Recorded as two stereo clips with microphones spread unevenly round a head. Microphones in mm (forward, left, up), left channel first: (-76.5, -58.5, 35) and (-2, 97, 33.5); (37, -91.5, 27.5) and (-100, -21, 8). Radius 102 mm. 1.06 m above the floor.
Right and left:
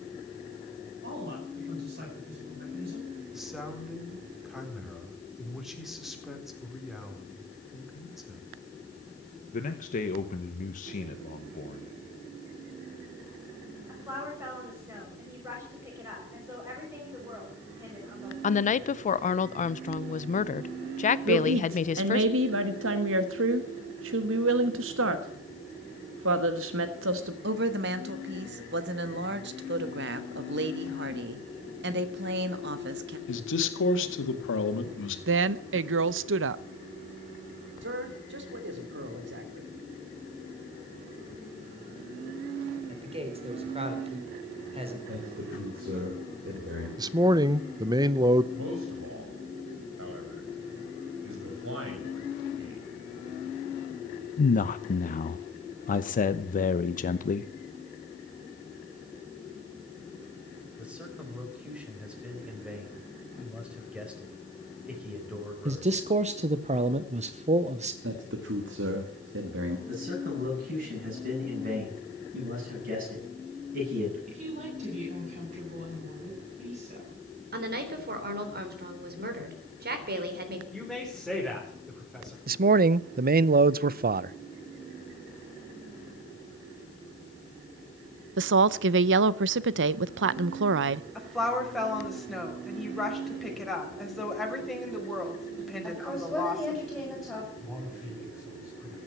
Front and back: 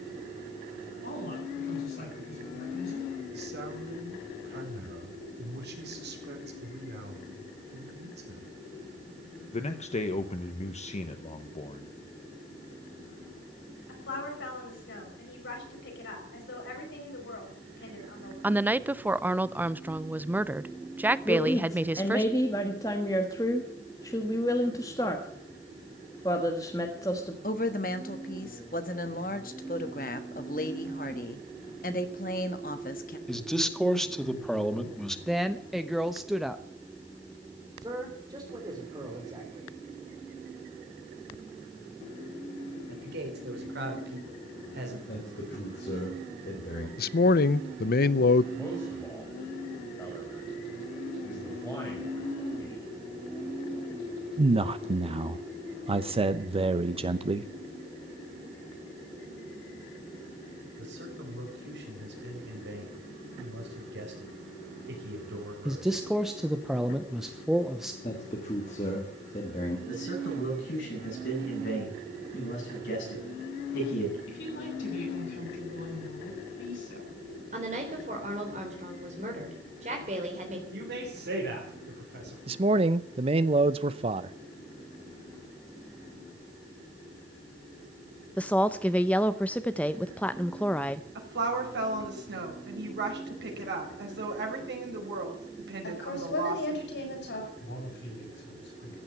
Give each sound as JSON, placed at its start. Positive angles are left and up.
{"t": 1.0, "sound": "a man speaking", "azimuth_deg": 20, "distance_m": 9.5}
{"t": 3.3, "sound": "a man speaking", "azimuth_deg": 150, "distance_m": 4.5}
{"t": 9.5, "sound": "a man speaking", "azimuth_deg": -75, "distance_m": 1.1}
{"t": 13.9, "sound": "a woman speaking", "azimuth_deg": -15, "distance_m": 6.0}
{"t": 18.4, "sound": "a woman speaking", "azimuth_deg": -140, "distance_m": 0.8}
{"t": 21.2, "sound": "a woman speaking", "azimuth_deg": 50, "distance_m": 1.3}
{"t": 27.4, "sound": "a woman speaking", "azimuth_deg": 25, "distance_m": 1.3}
{"t": 33.3, "sound": "a man speaking", "azimuth_deg": -115, "distance_m": 2.0}
{"t": 35.3, "sound": "a woman speaking", "azimuth_deg": 65, "distance_m": 0.7}
{"t": 37.8, "sound": "a man speaking", "azimuth_deg": 80, "distance_m": 3.0}
{"t": 42.9, "sound": "a man speaking", "azimuth_deg": 120, "distance_m": 4.0}
{"t": 45.1, "sound": "a man speaking", "azimuth_deg": 20, "distance_m": 4.5}
{"t": 47.0, "sound": "a man speaking", "azimuth_deg": -5, "distance_m": 0.6}
{"t": 48.5, "sound": "a man speaking", "azimuth_deg": 55, "distance_m": 6.0}
{"t": 54.4, "sound": "a man speaking", "azimuth_deg": -155, "distance_m": 0.9}
{"t": 60.8, "sound": "a man speaking", "azimuth_deg": 145, "distance_m": 4.5}
{"t": 65.7, "sound": "a man speaking", "azimuth_deg": 75, "distance_m": 0.9}
{"t": 68.0, "sound": "a man speaking", "azimuth_deg": 35, "distance_m": 1.6}
{"t": 69.9, "sound": "a man speaking", "azimuth_deg": 15, "distance_m": 9.5}
{"t": 74.3, "sound": "a woman speaking", "azimuth_deg": 5, "distance_m": 8.5}
{"t": 77.5, "sound": "a woman speaking", "azimuth_deg": 95, "distance_m": 3.5}
{"t": 80.7, "sound": "a man speaking", "azimuth_deg": 150, "distance_m": 4.5}
{"t": 82.5, "sound": "a man speaking", "azimuth_deg": 100, "distance_m": 0.6}
{"t": 88.4, "sound": "a woman speaking", "azimuth_deg": 60, "distance_m": 0.6}
{"t": 91.2, "sound": "a woman speaking", "azimuth_deg": 155, "distance_m": 5.0}
{"t": 95.8, "sound": "a woman speaking", "azimuth_deg": -25, "distance_m": 8.5}
{"t": 97.6, "sound": "a man speaking", "azimuth_deg": -25, "distance_m": 9.0}